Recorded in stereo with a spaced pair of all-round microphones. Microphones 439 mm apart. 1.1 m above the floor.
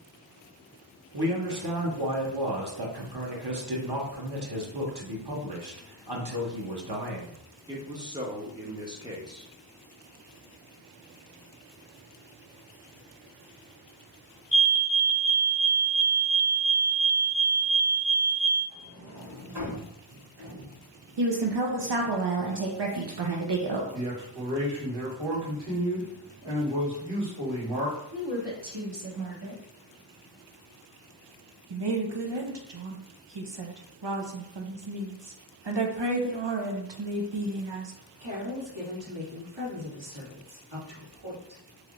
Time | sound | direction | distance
1.1 | a man speaking | 60° right (ahead or behind) | 0.8 m
7.7 | a man speaking | 10° right (ahead or behind) | 0.6 m
14.5 | a fire alarm | 20° right (ahead or behind) | 1.2 m
18.7 | a sliding door | 65° right (ahead or behind) | 1.5 m
21.2 | a woman speaking | 70° right (ahead or behind) | 0.5 m
23.9 | a man speaking | 60° right (ahead or behind) | 1.9 m
28.1 | a woman speaking | 65° right (ahead or behind) | 1.0 m
31.7 | a woman speaking | 70° right (ahead or behind) | 0.6 m
38.2 | a woman speaking | 75° right (ahead or behind) | 1.8 m